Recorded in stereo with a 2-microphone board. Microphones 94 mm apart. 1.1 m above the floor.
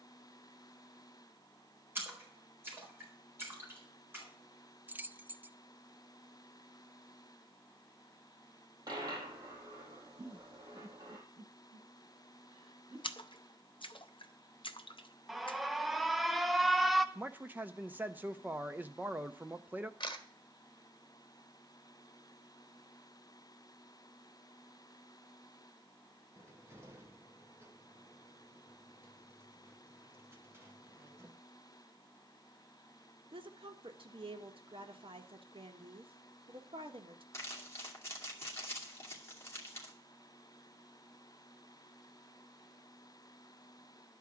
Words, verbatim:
Much which has been said so far is borrowed from what Plato... It is a comfort to be able to gratify such grandees with a farthing or two.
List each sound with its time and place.
1.9 s a splash: 25° right (ahead or behind), 4 m
4.9 s keys jangling: 20° right (ahead or behind), 0.5 m
8.9 s a dropped coin: 40° right (ahead or behind), 5 m
10.2 s a giggle: 55° right (ahead or behind), 8.5 m
13.0 s a splash: 65° left (ahead or behind), 0.7 m
15.3 s an alarm: centre (ahead or behind), 0.7 m
17.1 s a man speaking: 20° right (ahead or behind), 0.7 m
20.0 s a camera shutter: 60° left (ahead or behind), 1.3 m
26.4 s a cupboard door: 25° right (ahead or behind), 1.7 m
33.3 s a woman speaking: 70° right (ahead or behind), 1.5 m
37.3 s crumpling: 30° left (ahead or behind), 2.5 m